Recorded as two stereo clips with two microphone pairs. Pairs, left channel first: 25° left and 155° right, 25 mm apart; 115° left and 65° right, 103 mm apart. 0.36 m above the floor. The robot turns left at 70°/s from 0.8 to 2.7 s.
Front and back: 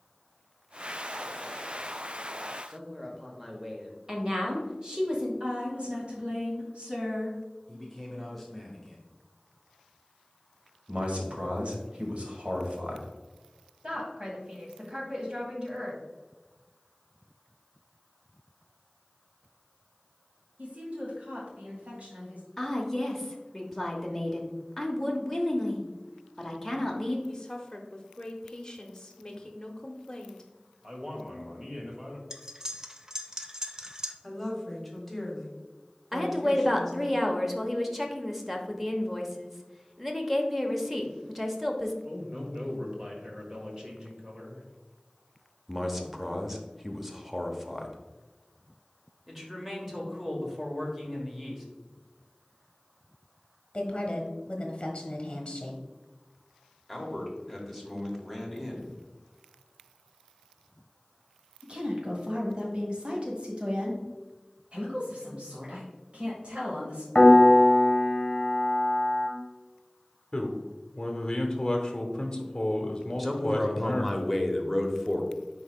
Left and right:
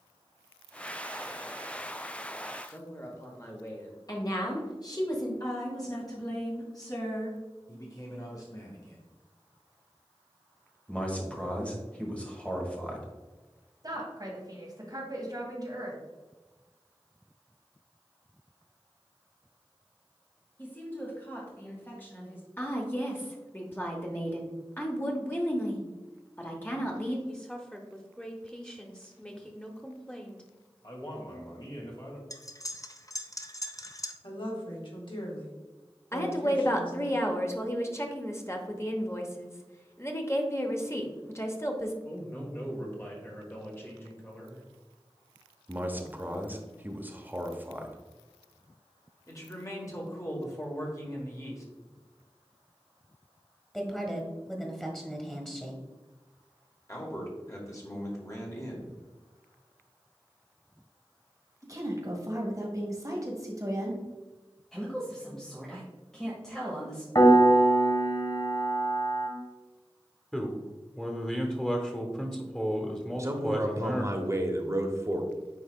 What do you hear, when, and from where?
2.7 s a man speaking: 125° left, 0.8 m; by 4.0 s 120° left, 0.8 m
4.1 s a woman speaking: 150° left, 1.3 m
5.4 s a woman speaking: 165° left, 3 m
7.7 s a man speaking: 95° left, 1.2 m
10.9 s a man speaking: 170° right, 1.6 m
13.8 s a woman speaking: 110° right, 2 m
20.6 s a woman speaking: 175° right, 2.5 m
22.6 s a woman speaking: 100° left, 0.9 m
27.3 s a woman speaking: 45° left, 0.8 m
30.8 s a man speaking: 150° left, 1.9 m
32.3 s cutlery clinking: 145° left, 0.5 m
34.2 s a woman speaking: 105° left, 1.8 m
36.1 s a woman speaking: 120° left, 0.9 m
42.0 s a man speaking: 170° left, 1.6 m
45.7 s a man speaking: 85° right, 0.8 m
49.3 s a man speaking: 130° left, 1.4 m
53.7 s a woman speaking: 40° left, 1.0 m
56.9 s a man speaking: 120° left, 1.6 m
61.6 s a woman speaking: 115° right, 1.6 m
64.7 s a woman speaking: 160° right, 1.5 m
67.2 s a piano: 75° left, 1.3 m
70.3 s a man speaking: 45° left, 0.9 m
73.2 s a man speaking: 55° right, 0.9 m